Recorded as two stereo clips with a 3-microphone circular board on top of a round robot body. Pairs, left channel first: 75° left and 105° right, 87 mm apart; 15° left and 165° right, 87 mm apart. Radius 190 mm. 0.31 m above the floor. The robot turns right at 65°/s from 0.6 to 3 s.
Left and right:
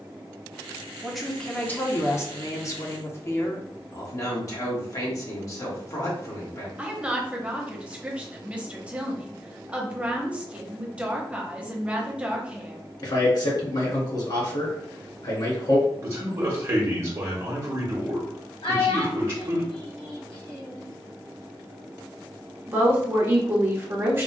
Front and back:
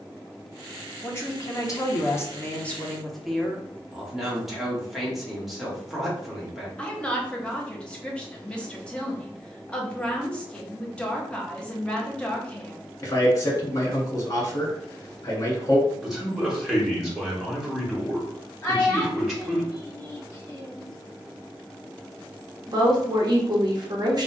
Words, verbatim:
What truth can I tell you? Asked the man, sweating with fear. I've known Toad fancy himself frightfully, but... I have not forgot your description of Mister Tilney. Of brown skin, with dark eyes and rather dark hair. If I accepted my uncle's offer, I might hope... The two left Hades by an ivory door, the key of which could... Both were equally ferocious.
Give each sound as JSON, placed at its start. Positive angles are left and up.
{"t": 1.0, "sound": "a woman speaking", "azimuth_deg": -25, "distance_m": 1.1}
{"t": 3.9, "sound": "a man speaking", "azimuth_deg": 110, "distance_m": 1.6}
{"t": 6.8, "sound": "a woman speaking", "azimuth_deg": -50, "distance_m": 1.0}
{"t": 13.0, "sound": "a man speaking", "azimuth_deg": 60, "distance_m": 1.8}
{"t": 16.0, "sound": "a man speaking", "azimuth_deg": -80, "distance_m": 1.1}
{"t": 18.6, "sound": "a child speaking", "azimuth_deg": 70, "distance_m": 1.7}
{"t": 22.7, "sound": "a woman speaking", "azimuth_deg": -160, "distance_m": 1.2}